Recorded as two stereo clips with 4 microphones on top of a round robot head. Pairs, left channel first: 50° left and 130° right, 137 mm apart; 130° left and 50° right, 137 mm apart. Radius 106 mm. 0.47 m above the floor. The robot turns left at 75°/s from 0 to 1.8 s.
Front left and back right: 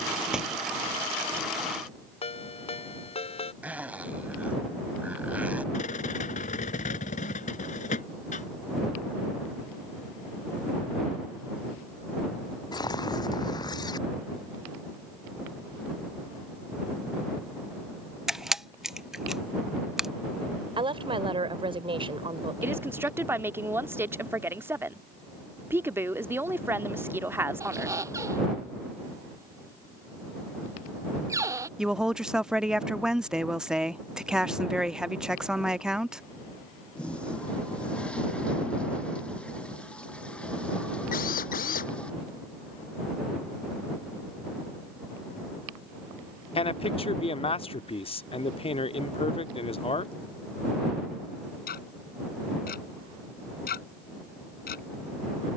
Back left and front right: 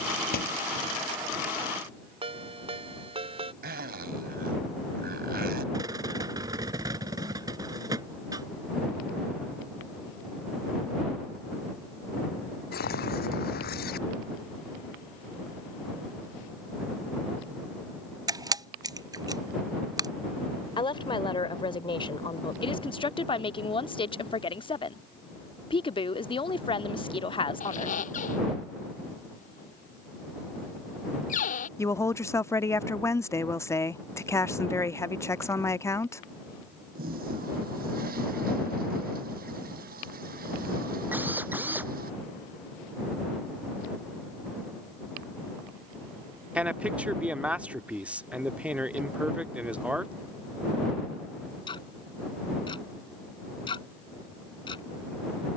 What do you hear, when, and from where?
0.3 s a door slam: 150° left; by 0.5 s 135° left
2.2 s a ringtone: straight ahead
3.6 s a zipper: 50° right
5.7 s a rattle: 15° left
12.7 s a whoosh: 115° left
18.3 s a camera shutter: 45° right
20.8 s a woman speaking: straight behind
22.6 s a woman speaking: 165° left
27.6 s a squeak: 160° left
31.8 s a woman speaking: 155° left
37.0 s a toilet flushing: 30° right
41.1 s a drill: 25° left
46.5 s a man speaking: 25° left
51.7 s ticking: 70° left